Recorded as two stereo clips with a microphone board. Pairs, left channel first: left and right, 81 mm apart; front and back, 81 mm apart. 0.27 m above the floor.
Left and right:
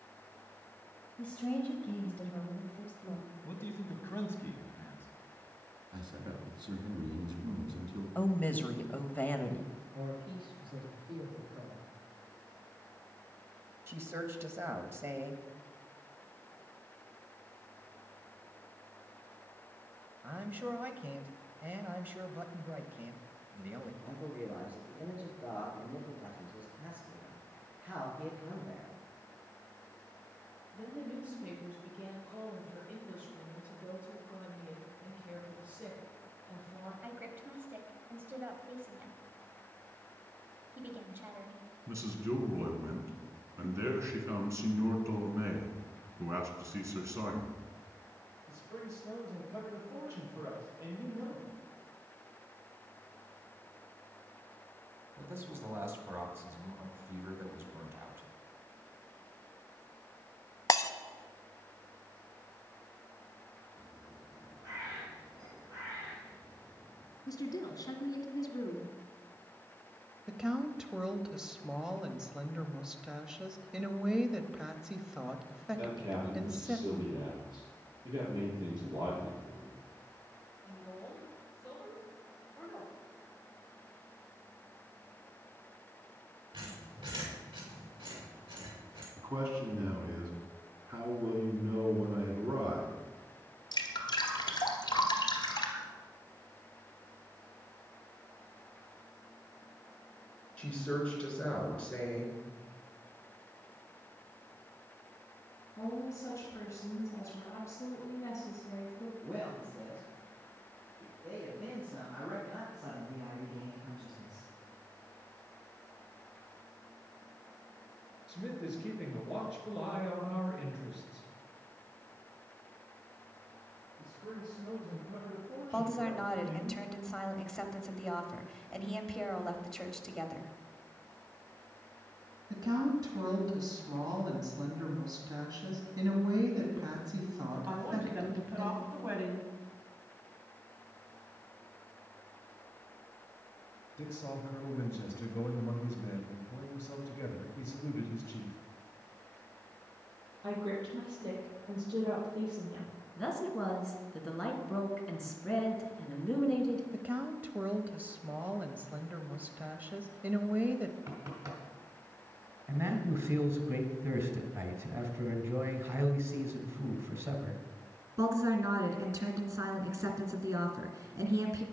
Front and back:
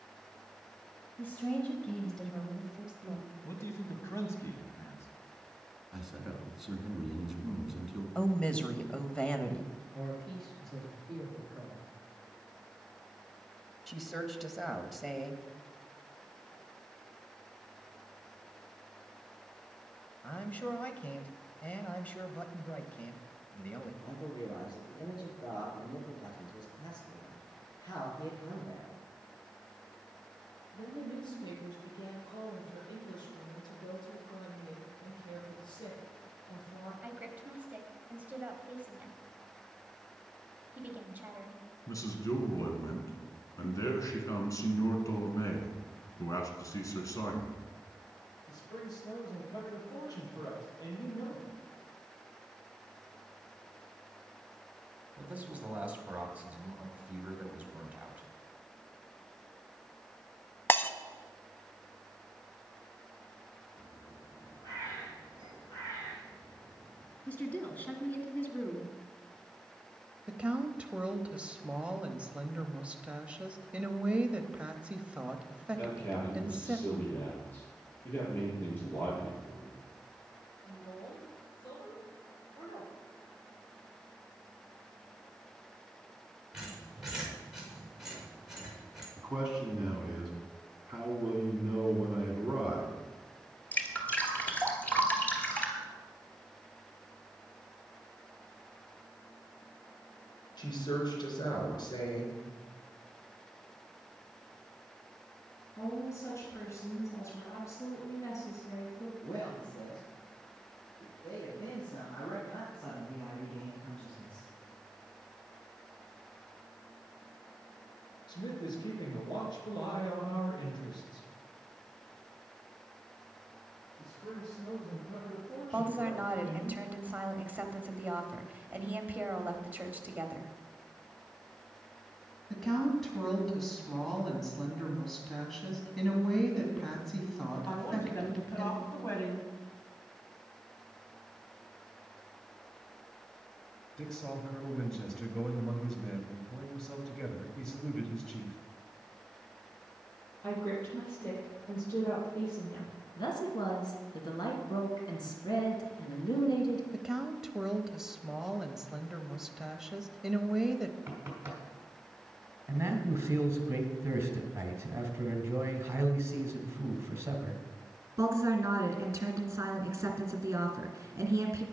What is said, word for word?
The stranger gazed at her with a fixed look. What do you think of Kerensky? I asked. Oh misery, oh vanity. She searched us out, saying, I'm sure I can't, and I'm sure Button Bright can't. And the only Michael realized that the image of God in Nickel Buttons was casting him. How he had come there. Then the newspapers began calling for Englishmen to go to Crimea and care for the sick. I thought. I gripped my stick and stood up facing him. He began chattering. Missus Doughboy went, and there she found Signor Tolomeo, who asked to see Sir Simon. The spring snows have covered a fortune for us, and you know it. But this was the last paroxysm of fever that was burnt out. Mister Dill shut me into his room. The Count twirled his small and slender mustaches in a way that Patsy thought effective and set. Silly ads. You'd have many things wild. No, silver, or no. The question now is, how will you know when I have arrived? She searched us out, saying, only such persons as were absolutely necessary for... Well, he said, if they had been some, I reckon that suddenly I regained consciousness. Smith is keeping a watchful eye on our interests. The spring snows have covered a fortune. Balthazar nodded and turned in silent acceptance of the offer, and he and Piero left the church together. The Count twirled his small and slender mustaches in a way that Patsy thought I wanted them to put off the wedding. Dick saw Colonel Winchester going among his men and pulling himself together. He saluted his chief. I gripped my stick and stood up facing him. Thus it was that the light broke and spread and illuminated. The Count twirled his small and slender mustaches in a way that... A man who feels great thirst at night after enjoying highly seasoned food for supper. Balthazar nodded and turned in silent acceptance of the offer, and he and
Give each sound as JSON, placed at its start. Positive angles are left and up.
{"t": 1.2, "sound": "a woman speaking", "azimuth_deg": 35, "distance_m": 1.5}
{"t": 3.4, "sound": "a man speaking", "azimuth_deg": 40, "distance_m": 1.8}
{"t": 5.9, "sound": "a man speaking", "azimuth_deg": -95, "distance_m": 2.0}
{"t": 8.2, "sound": "a woman speaking", "azimuth_deg": 55, "distance_m": 1.0}
{"t": 9.9, "sound": "a man speaking", "azimuth_deg": -85, "distance_m": 4.5}
{"t": 13.9, "sound": "a woman speaking", "azimuth_deg": -90, "distance_m": 1.1}
{"t": 20.2, "sound": "a man speaking", "azimuth_deg": -50, "distance_m": 1.1}
{"t": 24.0, "sound": "a man speaking", "azimuth_deg": -20, "distance_m": 4.5}
{"t": 30.7, "sound": "a woman speaking", "azimuth_deg": -15, "distance_m": 5.5}
{"t": 37.0, "sound": "a woman speaking", "azimuth_deg": -130, "distance_m": 1.4}
{"t": 41.9, "sound": "a man speaking", "azimuth_deg": -40, "distance_m": 2.5}
{"t": 48.5, "sound": "a man speaking", "azimuth_deg": -35, "distance_m": 6.0}
{"t": 55.2, "sound": "a man speaking", "azimuth_deg": -125, "distance_m": 1.8}
{"t": 60.7, "sound": "breaking glass", "azimuth_deg": 60, "distance_m": 0.6}
{"t": 63.8, "sound": "a bird", "azimuth_deg": -45, "distance_m": 6.0}
{"t": 67.3, "sound": "a woman speaking", "azimuth_deg": 65, "distance_m": 1.9}
{"t": 70.3, "sound": "a woman speaking", "azimuth_deg": -150, "distance_m": 0.9}
{"t": 75.8, "sound": "a man speaking", "azimuth_deg": -65, "distance_m": 6.5}
{"t": 80.7, "sound": "a woman speaking", "azimuth_deg": 5, "distance_m": 4.5}
{"t": 86.5, "sound": "a squeak", "azimuth_deg": -95, "distance_m": 6.0}
{"t": 89.2, "sound": "a man speaking", "azimuth_deg": -100, "distance_m": 2.5}
{"t": 93.7, "sound": "dripping", "azimuth_deg": 70, "distance_m": 2.0}
{"t": 100.6, "sound": "a woman speaking", "azimuth_deg": 15, "distance_m": 3.5}
{"t": 105.8, "sound": "a woman speaking", "azimuth_deg": 40, "distance_m": 3.0}
{"t": 109.2, "sound": "a man speaking", "azimuth_deg": -25, "distance_m": 6.5}
{"t": 112.7, "sound": "a man speaking", "azimuth_deg": -75, "distance_m": 3.0}
{"t": 118.3, "sound": "a man speaking", "azimuth_deg": -10, "distance_m": 4.5}
{"t": 124.0, "sound": "a man speaking", "azimuth_deg": -75, "distance_m": 5.0}
{"t": 125.7, "sound": "a woman speaking", "azimuth_deg": 165, "distance_m": 1.1}
{"t": 132.5, "sound": "a woman speaking", "azimuth_deg": -85, "distance_m": 2.5}
{"t": 137.7, "sound": "a woman speaking", "azimuth_deg": -40, "distance_m": 1.9}
{"t": 144.0, "sound": "a man speaking", "azimuth_deg": 80, "distance_m": 1.5}
{"t": 150.4, "sound": "a woman speaking", "azimuth_deg": -60, "distance_m": 6.0}
{"t": 153.2, "sound": "a woman speaking", "azimuth_deg": 10, "distance_m": 3.0}
{"t": 156.9, "sound": "a woman speaking", "azimuth_deg": -110, "distance_m": 0.9}
{"t": 161.1, "sound": "knocking", "azimuth_deg": -120, "distance_m": 2.5}
{"t": 162.7, "sound": "a man speaking", "azimuth_deg": -135, "distance_m": 1.8}
{"t": 168.2, "sound": "a woman speaking", "azimuth_deg": -130, "distance_m": 2.5}